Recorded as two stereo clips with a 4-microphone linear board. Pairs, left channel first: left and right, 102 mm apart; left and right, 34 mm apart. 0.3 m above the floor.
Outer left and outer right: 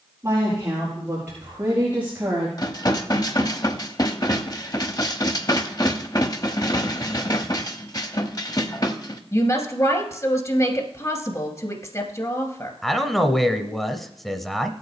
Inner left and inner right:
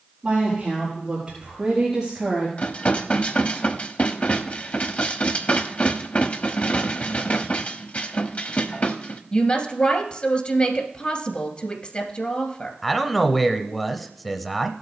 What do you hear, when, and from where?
0.2 s a woman speaking: 25° right (ahead or behind), 6 m; by 2.5 s 15° right (ahead or behind), 3.5 m
2.6 s dishes clattering: 40° left (ahead or behind), 0.9 m
9.3 s a woman speaking: 35° left (ahead or behind), 1.9 m
12.8 s a man speaking: centre (ahead or behind), 0.9 m